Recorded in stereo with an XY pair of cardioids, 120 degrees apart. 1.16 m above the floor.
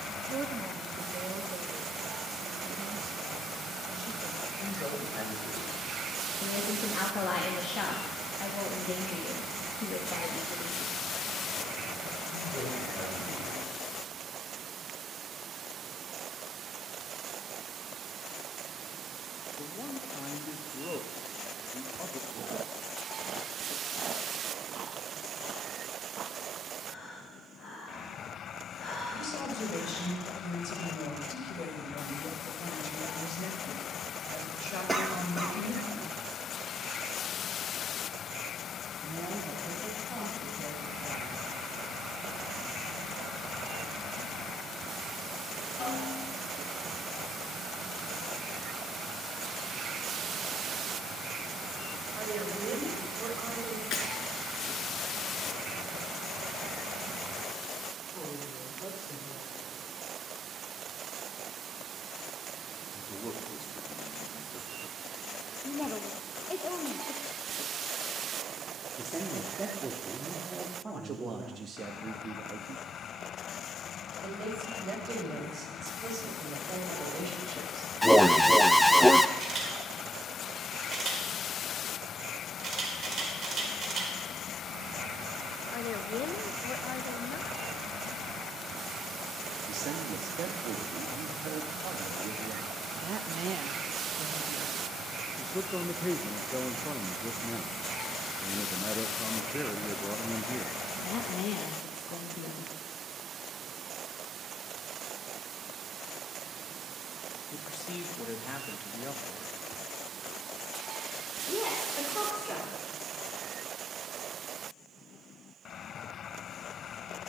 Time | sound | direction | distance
0.3 | a woman speaking | 35° right | 1.8 m
4.6 | a man speaking | 30° left | 6.5 m
6.4 | a woman speaking | 40° left | 2 m
12.3 | a man speaking | 25° left | 5.5 m
19.6 | a man speaking | 20° left | 1.5 m
22.3 | chewing | 45° right | 0.8 m
26.9 | breathing | 50° left | 7 m
29.1 | a woman speaking | 50° left | 5 m
34.9 | a cough | 10° right | 2.5 m
39.0 | a man speaking | 10° right | 6.5 m
45.8 | a snare drum | 45° left | 6.5 m
52.1 | a woman speaking | 40° right | 5 m
53.9 | breaking glass | 55° left | 4 m
58.1 | a woman speaking | straight ahead | 4 m
62.9 | a man speaking | 5° right | 2.5 m
65.6 | a woman speaking | 20° left | 1.0 m
69.0 | a man speaking | 20° right | 1.9 m
70.9 | a man speaking | 40° right | 1.5 m
74.2 | a man speaking | 35° right | 6 m
78.0 | an alarm | 5° left | 0.7 m
79.4 | a camera shutter | 35° right | 4.5 m
85.7 | a woman speaking | 60° left | 0.7 m
89.7 | a man speaking | 65° right | 2 m
93.0 | a woman speaking | 55° right | 1.0 m
95.4 | a man speaking | 5° left | 0.7 m
101.0 | a woman speaking | 60° left | 1.5 m
107.5 | a man speaking | 25° left | 1.7 m
111.5 | a woman speaking | 5° left | 3.5 m